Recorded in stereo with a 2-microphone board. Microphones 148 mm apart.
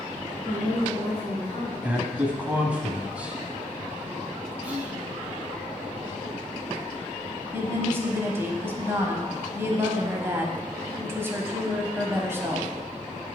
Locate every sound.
0.5 s a woman speaking: 45° left (ahead or behind), 2.5 m
1.8 s a man speaking: 10° right (ahead or behind), 1.0 m
4.6 s whispering: 10° right (ahead or behind), 1.0 m
7.5 s a woman speaking: 20° right (ahead or behind), 1.0 m